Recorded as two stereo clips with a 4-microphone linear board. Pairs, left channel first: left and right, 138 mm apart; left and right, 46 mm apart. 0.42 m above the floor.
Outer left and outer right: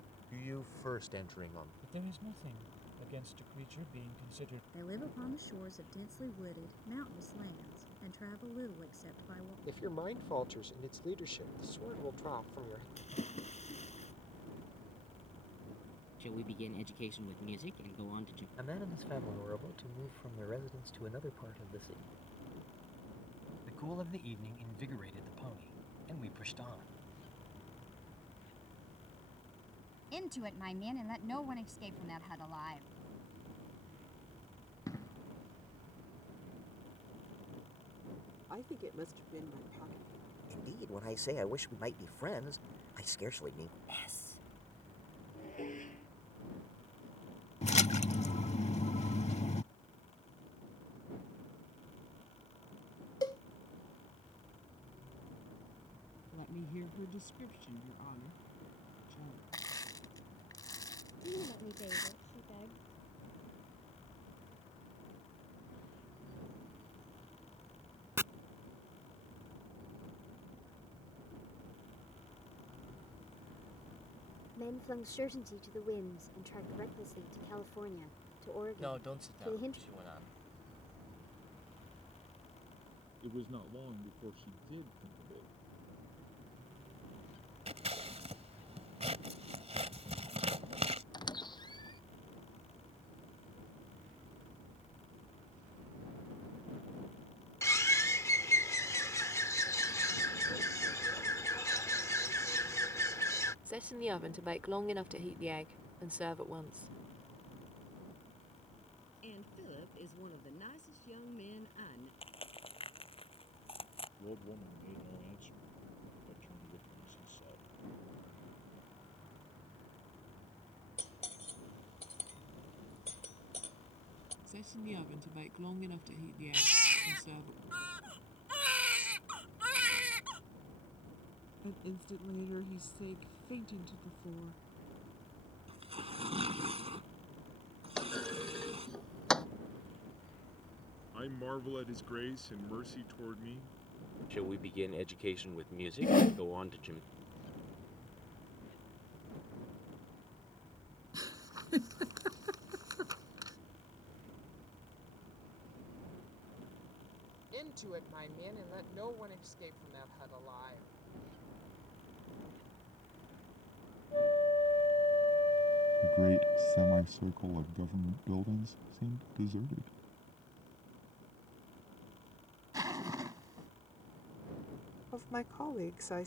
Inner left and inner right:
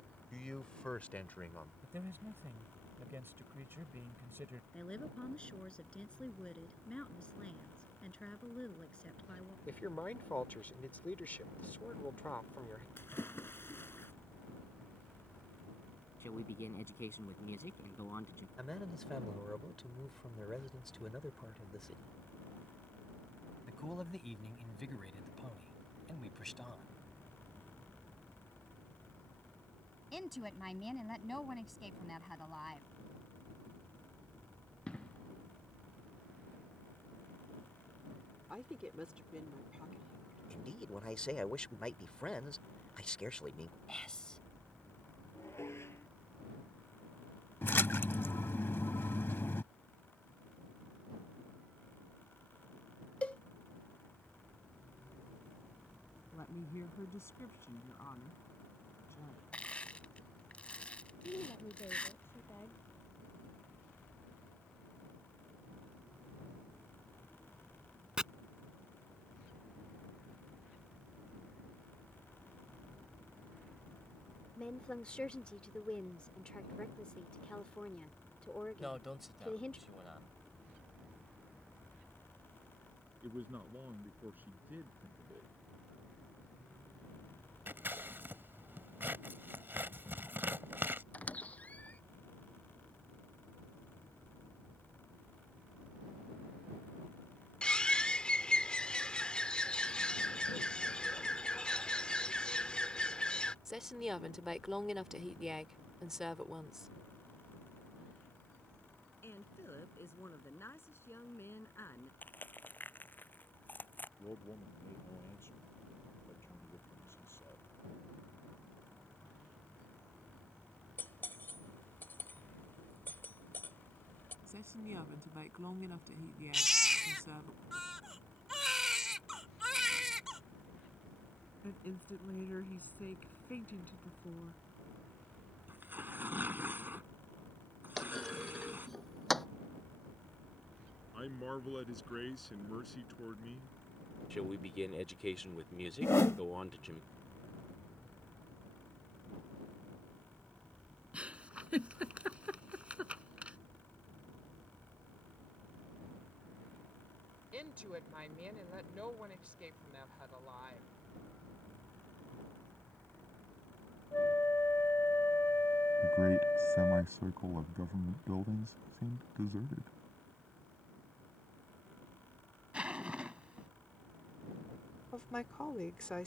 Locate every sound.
0.3 s a man speaking: 15° left (ahead or behind); by 1.7 s 45° left (ahead or behind)
1.8 s a man speaking: 55° right (ahead or behind)
4.7 s a woman speaking: 25° left (ahead or behind)
9.7 s a man speaking: 35° left (ahead or behind)
13.0 s a splash: 55° left (ahead or behind)
16.2 s a man speaking: 65° left (ahead or behind)
18.6 s a man speaking: 10° left (ahead or behind)
23.7 s a man speaking: 10° left (ahead or behind)
30.1 s a woman speaking: centre (ahead or behind)
34.9 s an explosion: 25° left (ahead or behind)
38.5 s a woman speaking: 25° right (ahead or behind)
40.5 s a man speaking: 20° left (ahead or behind)
43.9 s whispering: 15° left (ahead or behind)
45.3 s dishes clattering: 70° left (ahead or behind)
47.6 s a splash: 55° left (ahead or behind)
53.2 s a cowbell: 30° left (ahead or behind)
56.3 s a woman speaking: 70° left (ahead or behind)
59.5 s crushing: 25° left (ahead or behind)
61.2 s a woman speaking: 55° left (ahead or behind)
68.2 s chopping: 20° right (ahead or behind)
74.6 s a woman speaking: 25° left (ahead or behind)
78.8 s a man speaking: 5° right (ahead or behind)
83.2 s a man speaking: 45° right (ahead or behind)
87.7 s scissors: 50° right (ahead or behind)
91.1 s a squeak: 30° left (ahead or behind)
97.6 s a bird: 20° left (ahead or behind)
103.7 s a woman speaking: 10° right (ahead or behind)
109.2 s a woman speaking: 65° left (ahead or behind)
112.2 s crushing: 40° left (ahead or behind)
114.2 s a man speaking: 65° left (ahead or behind)
121.0 s cutlery clinking: 50° left (ahead or behind)
124.5 s a woman speaking: 65° right (ahead or behind)
126.5 s a baby crying: 10° right (ahead or behind)
131.6 s a woman speaking: 40° left (ahead or behind)
135.7 s tearing paper: 45° right (ahead or behind)
138.0 s a clunk: 5° left (ahead or behind)
141.1 s a man speaking: centre (ahead or behind)
144.3 s a man speaking: 5° left (ahead or behind)
146.0 s a whoosh: 75° left (ahead or behind)
151.1 s a giggle: 25° right (ahead or behind)
157.5 s a woman speaking: 30° right (ahead or behind)
164.1 s a flute: 55° left (ahead or behind)
166.0 s a man speaking: 65° right (ahead or behind)
172.7 s a zipper: 25° right (ahead or behind)
175.1 s a woman speaking: 20° left (ahead or behind)